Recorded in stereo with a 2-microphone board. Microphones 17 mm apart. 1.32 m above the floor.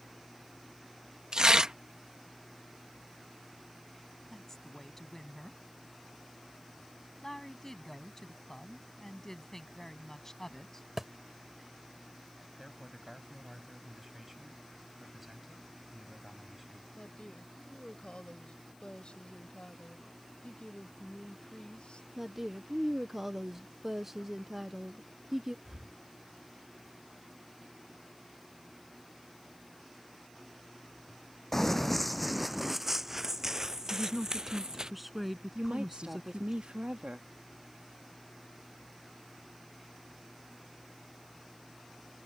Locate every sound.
1.3 s tearing paper: 40° right (ahead or behind)
4.3 s a woman speaking: 20° left (ahead or behind)
11.0 s a thud: 15° right (ahead or behind)
12.6 s a man speaking: 10° right (ahead or behind)
16.9 s a woman speaking: 75° left (ahead or behind)
22.2 s a woman speaking: 15° right (ahead or behind)
25.6 s breathing: 30° right (ahead or behind)
31.5 s running footsteps: 20° left (ahead or behind); by 34.9 s 35° right (ahead or behind)
33.9 s a woman speaking: 10° right (ahead or behind)
35.5 s a woman speaking: 80° right